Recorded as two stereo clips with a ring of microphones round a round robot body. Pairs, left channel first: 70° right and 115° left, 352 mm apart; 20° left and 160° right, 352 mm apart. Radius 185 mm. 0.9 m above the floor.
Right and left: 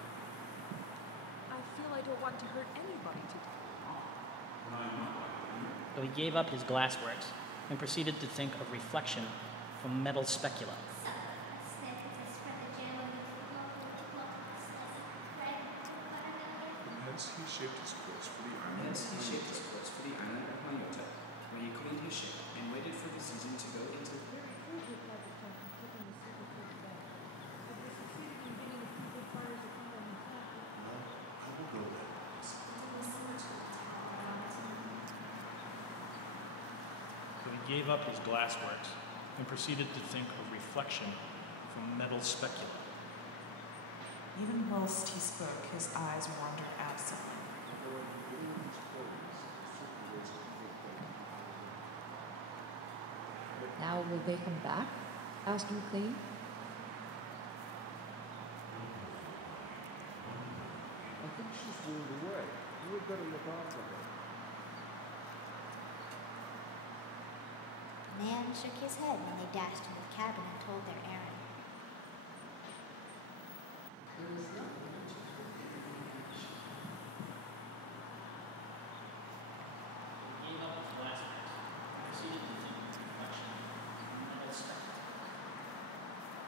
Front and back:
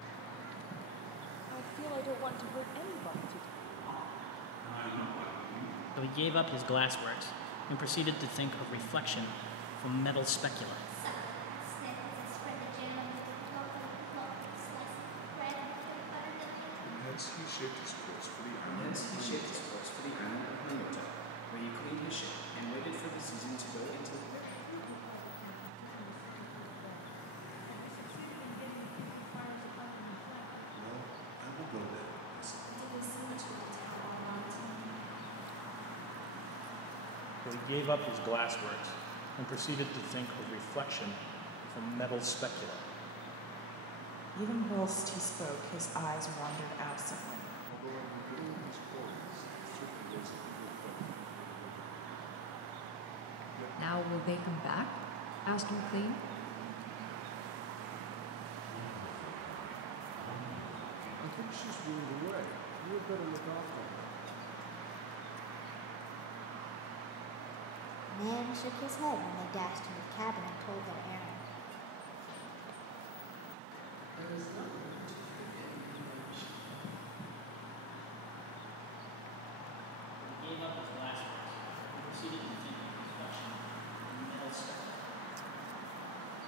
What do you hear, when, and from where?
1.5 s a woman speaking: 45° right, 0.6 m
3.6 s a man speaking: 145° right, 4 m
6.0 s a man speaking: 20° left, 0.5 m
10.9 s a woman speaking: 160° left, 3 m
16.9 s a man speaking: 70° left, 1.0 m
18.7 s a man speaking: 30° right, 1.5 m
24.3 s a woman speaking: 5° left, 0.9 m
30.7 s a man speaking: 140° left, 2 m
32.7 s a woman speaking: 160° left, 3 m
37.5 s a man speaking: 55° right, 0.8 m
44.4 s a woman speaking: 55° right, 1.2 m
47.7 s a man speaking: 165° left, 1.2 m
53.8 s a woman speaking: 40° left, 0.6 m
58.7 s a man speaking: 150° left, 5 m
61.2 s a man speaking: 150° right, 0.7 m
68.1 s a woman speaking: 60° right, 0.9 m
74.2 s a woman speaking: 155° right, 5 m
80.2 s a man speaking: 95° left, 2.0 m